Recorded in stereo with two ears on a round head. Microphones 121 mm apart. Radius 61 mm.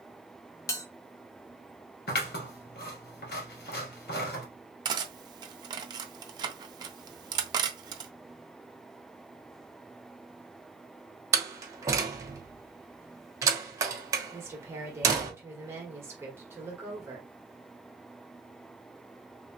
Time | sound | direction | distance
0.7 | a bell | 25° left (ahead or behind) | 0.7 m
2.1 | scissors | 85° left | 1.5 m
4.8 | cutlery clinking | 30° right (ahead or behind) | 0.6 m
11.3 | a door slam | 25° right (ahead or behind) | 1.1 m
14.3 | a woman speaking | 20° right (ahead or behind) | 1.6 m